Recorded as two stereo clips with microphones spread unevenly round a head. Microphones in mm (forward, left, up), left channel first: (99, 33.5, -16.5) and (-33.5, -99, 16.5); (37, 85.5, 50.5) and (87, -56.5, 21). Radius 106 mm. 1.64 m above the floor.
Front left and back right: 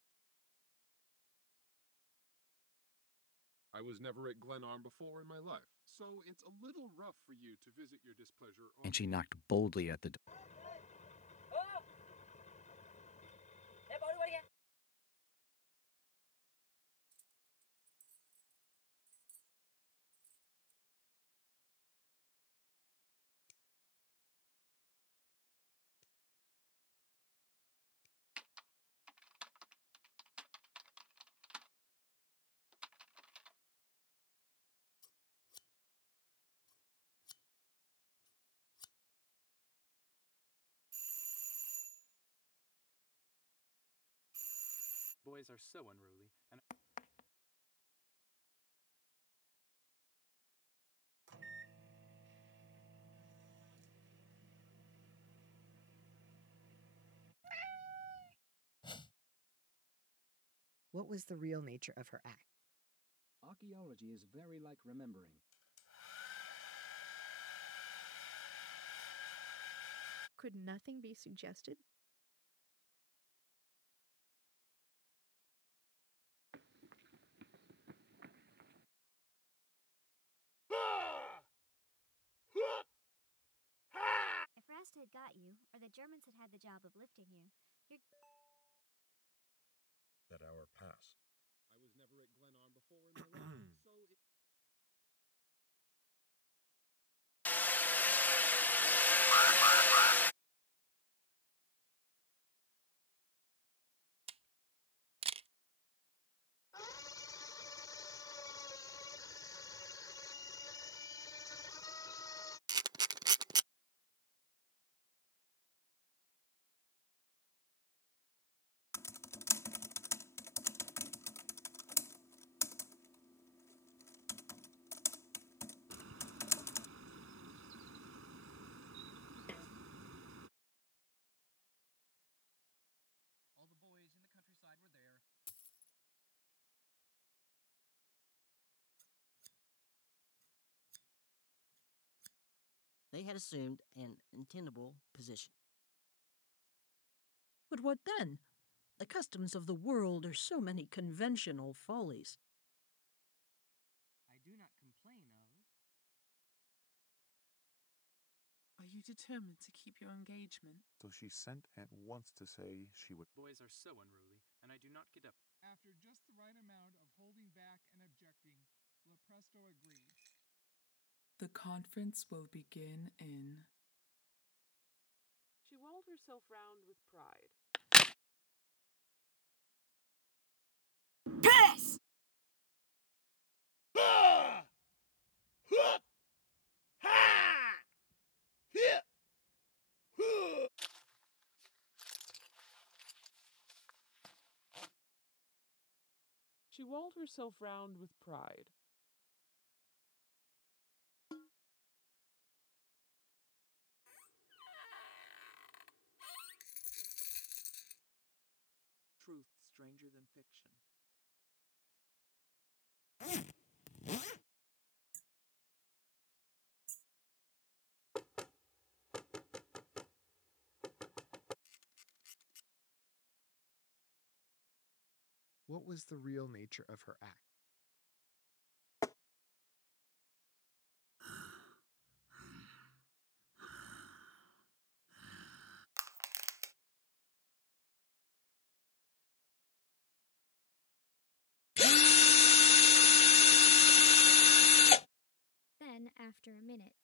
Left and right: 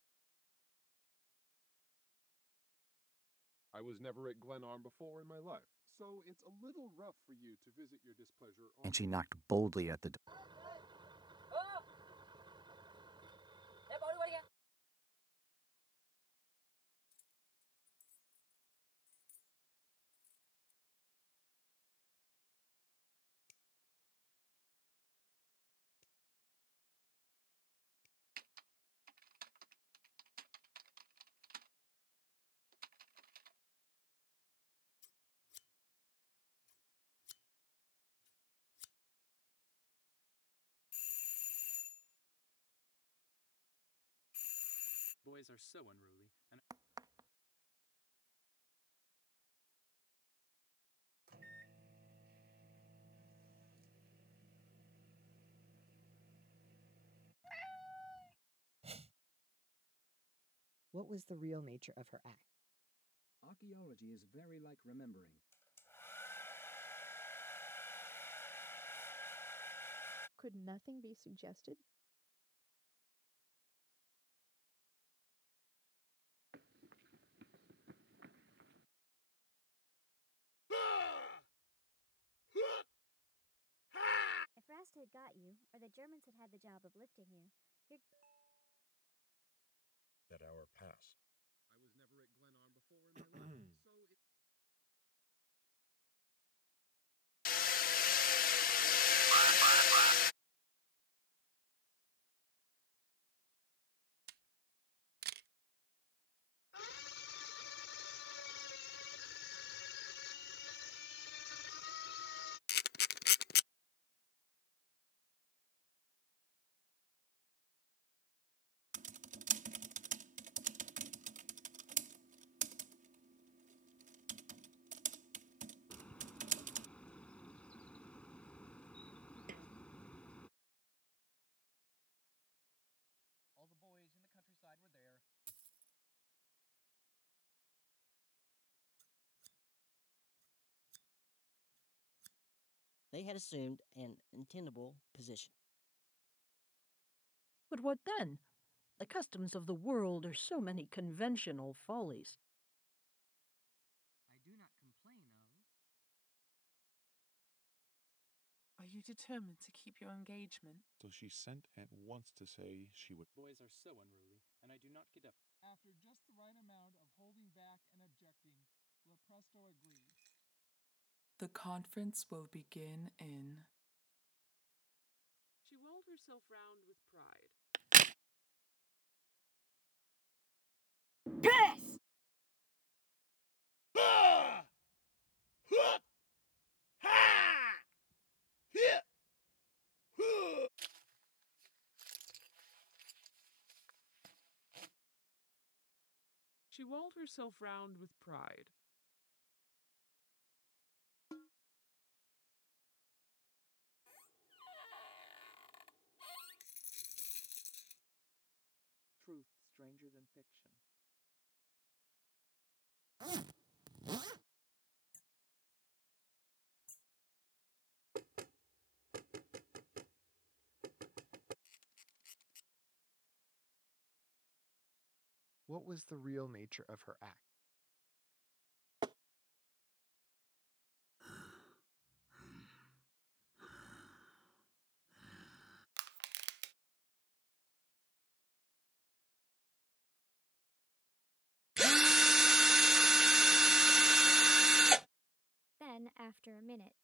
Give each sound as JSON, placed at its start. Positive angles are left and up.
{"t": 3.7, "sound": "a man speaking", "azimuth_deg": -170}
{"t": 8.8, "sound": "a man speaking", "azimuth_deg": 0}
{"t": 10.3, "sound": "a shout", "azimuth_deg": -10}
{"t": 17.1, "sound": "keys jangling", "azimuth_deg": 160}
{"t": 23.5, "sound": "a finger snap", "azimuth_deg": 90}
{"t": 28.4, "sound": "typing on a keyboard", "azimuth_deg": -50}
{"t": 35.0, "sound": "scissors", "azimuth_deg": 120}
{"t": 40.9, "sound": "a doorbell", "azimuth_deg": 150}
{"t": 45.2, "sound": "a man speaking", "azimuth_deg": 130}
{"t": 46.7, "sound": "a crack", "azimuth_deg": 0}
{"t": 51.3, "sound": "a microwave", "azimuth_deg": -115}
{"t": 57.4, "sound": "a cat meowing", "azimuth_deg": -170}
{"t": 58.8, "sound": "a whoosh", "azimuth_deg": -20}
{"t": 60.9, "sound": "a man speaking", "azimuth_deg": -140}
{"t": 63.4, "sound": "a man speaking", "azimuth_deg": 155}
{"t": 65.5, "sound": "a hair dryer", "azimuth_deg": 35}
{"t": 70.4, "sound": "a woman speaking", "azimuth_deg": -150}
{"t": 76.5, "sound": "running footsteps", "azimuth_deg": -110}
{"t": 80.7, "sound": "a scream", "azimuth_deg": 130}
{"t": 84.6, "sound": "a woman speaking", "azimuth_deg": -150}
{"t": 88.1, "sound": "a ringtone", "azimuth_deg": -45}
{"t": 90.3, "sound": "a man speaking", "azimuth_deg": 90}
{"t": 91.7, "sound": "a man speaking", "azimuth_deg": -80}
{"t": 93.2, "sound": "throat clearing", "azimuth_deg": -130}
{"t": 97.5, "sound": "hammering", "azimuth_deg": 135}
{"t": 99.3, "sound": "an alarm", "azimuth_deg": -25}
{"t": 104.3, "sound": "a camera shutter", "azimuth_deg": -100}
{"t": 106.7, "sound": "a scream", "azimuth_deg": 120}
{"t": 112.7, "sound": "a camera shutter", "azimuth_deg": 150}
{"t": 118.9, "sound": "typing on a keyboard", "azimuth_deg": -35}
{"t": 125.9, "sound": "a bird", "azimuth_deg": -165}
{"t": 129.5, "sound": "a snare drum", "azimuth_deg": -40}
{"t": 133.6, "sound": "a man speaking", "azimuth_deg": -165}
{"t": 135.5, "sound": "a dropped coin", "azimuth_deg": -15}
{"t": 139.0, "sound": "scissors", "azimuth_deg": -100}
{"t": 143.1, "sound": "a man speaking", "azimuth_deg": 70}
{"t": 147.7, "sound": "a woman speaking", "azimuth_deg": 40}
{"t": 154.3, "sound": "a man speaking", "azimuth_deg": -90}
{"t": 158.8, "sound": "a woman speaking", "azimuth_deg": 30}
{"t": 161.0, "sound": "a man speaking", "azimuth_deg": -30}
{"t": 163.3, "sound": "a man speaking", "azimuth_deg": -135}
{"t": 165.6, "sound": "a woman speaking", "azimuth_deg": 175}
{"t": 169.8, "sound": "a clink", "azimuth_deg": -105}
{"t": 171.4, "sound": "a woman speaking", "azimuth_deg": 20}
{"t": 175.7, "sound": "a woman speaking", "azimuth_deg": 130}
{"t": 177.7, "sound": "a crack", "azimuth_deg": -40}
{"t": 181.3, "sound": "a shout", "azimuth_deg": -155}
{"t": 183.9, "sound": "a scream", "azimuth_deg": 105}
{"t": 190.8, "sound": "a zipper", "azimuth_deg": -40}
{"t": 196.7, "sound": "a woman speaking", "azimuth_deg": 115}
{"t": 201.3, "sound": "a snare drum", "azimuth_deg": 115}
{"t": 204.1, "sound": "a squeak", "azimuth_deg": 65}
{"t": 206.6, "sound": "a dropped coin", "azimuth_deg": 90}
{"t": 209.2, "sound": "a woman speaking", "azimuth_deg": -155}
{"t": 213.2, "sound": "a zipper", "azimuth_deg": -5}
{"t": 215.1, "sound": "hammering", "azimuth_deg": -170}
{"t": 218.2, "sound": "knocking", "azimuth_deg": -45}
{"t": 221.7, "sound": "a camera shutter", "azimuth_deg": 85}
{"t": 225.7, "sound": "a man speaking", "azimuth_deg": 15}
{"t": 229.0, "sound": "tapping", "azimuth_deg": -25}
{"t": 231.2, "sound": "a gasp", "azimuth_deg": -160}
{"t": 236.0, "sound": "crushing", "azimuth_deg": -65}
{"t": 241.8, "sound": "a drill", "azimuth_deg": 45}
{"t": 245.8, "sound": "a woman speaking", "azimuth_deg": 10}